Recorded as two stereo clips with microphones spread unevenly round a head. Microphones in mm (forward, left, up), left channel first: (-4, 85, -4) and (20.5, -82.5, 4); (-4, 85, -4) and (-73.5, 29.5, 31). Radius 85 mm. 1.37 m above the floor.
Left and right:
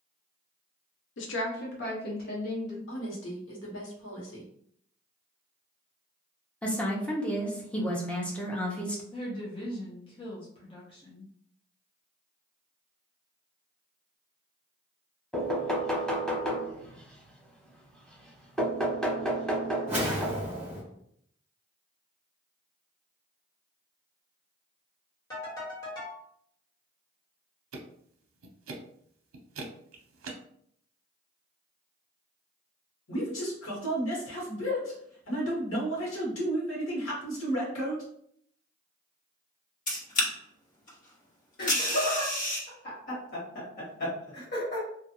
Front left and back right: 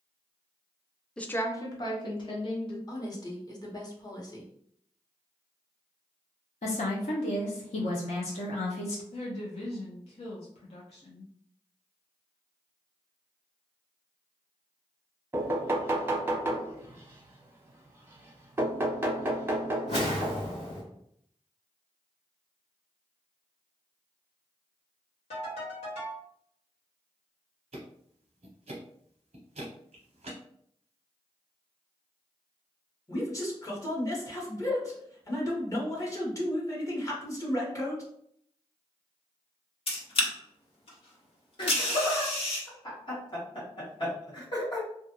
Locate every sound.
1.2 s a woman speaking: 115° left, 0.5 m; by 2.8 s 60° left, 1.7 m
2.9 s a woman speaking: 90° left, 1.1 m
6.6 s a woman speaking: 15° left, 0.7 m
9.1 s a woman speaking: 40° left, 0.8 m
15.3 s knocking: 175° right, 0.6 m
19.9 s a whoosh: 5° right, 1.7 m
25.3 s a ringtone: 30° left, 1.5 m
27.7 s ticking: 95° right, 0.5 m
33.1 s a man speaking: 90° left, 1.1 m
39.9 s a camera shutter: 60° left, 1.3 m
41.6 s laughter: 65° left, 1.5 m